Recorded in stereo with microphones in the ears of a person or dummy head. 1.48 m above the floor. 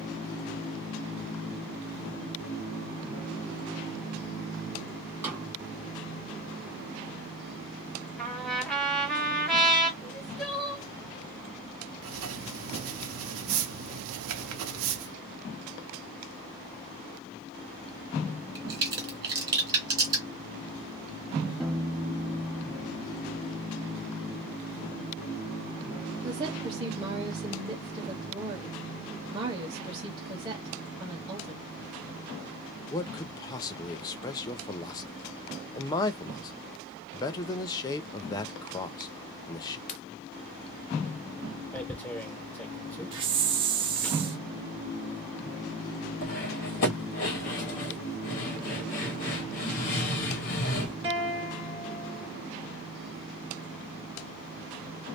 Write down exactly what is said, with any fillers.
Cosette perceived Marius in the midst of a glory. Marius perceived Cosette on an altar. What could possibly express your philosophy, and my philosophy, better than the shape of that cross in the sheep? Paper tearing technique.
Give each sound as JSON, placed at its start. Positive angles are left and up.
{"t": 5.2, "sound": "a snare drum", "side_deg": -15, "distance_m": 1.8}
{"t": 8.2, "sound": "a trumpet", "side_deg": 5, "distance_m": 1.7}
{"t": 10.0, "sound": "crying", "side_deg": 5, "distance_m": 1.1}
{"t": 12.0, "sound": "writing", "side_deg": -80, "distance_m": 0.8}
{"t": 18.6, "sound": "a crack", "side_deg": -25, "distance_m": 2.5}
{"t": 21.6, "sound": "a piano", "side_deg": 0, "distance_m": 0.6}
{"t": 26.2, "sound": "a woman speaking", "side_deg": -25, "distance_m": 1.1}
{"t": 32.9, "sound": "a man speaking", "side_deg": 20, "distance_m": 0.6}
{"t": 39.9, "sound": "a pop", "side_deg": 40, "distance_m": 0.7}
{"t": 41.7, "sound": "tearing paper", "side_deg": 10, "distance_m": 0.5}
{"t": 43.1, "sound": "a hiss", "side_deg": -35, "distance_m": 1.0}
{"t": 46.2, "sound": "cutlery clinking", "side_deg": 45, "distance_m": 1.4}
{"t": 51.0, "sound": "a guitar", "side_deg": -30, "distance_m": 2.0}